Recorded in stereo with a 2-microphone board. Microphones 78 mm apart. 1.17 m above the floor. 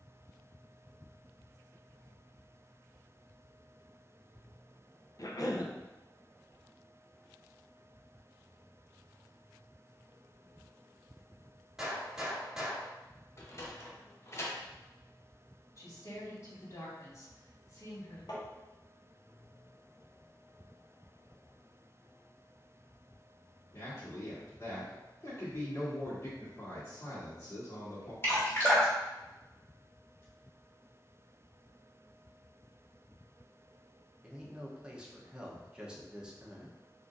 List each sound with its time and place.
5.2 s a cough: 50° left (ahead or behind), 0.8 m
11.8 s a gunshot: 10° right (ahead or behind), 1.4 m
13.4 s a sliding door: 35° left (ahead or behind), 0.8 m
15.8 s a woman speaking: 40° left (ahead or behind), 2 m
18.3 s tapping: 65° left (ahead or behind), 1.1 m
23.7 s a man speaking: 30° left (ahead or behind), 1.6 m
28.2 s dripping: 30° left (ahead or behind), 2 m
34.2 s a man speaking: 15° right (ahead or behind), 1.0 m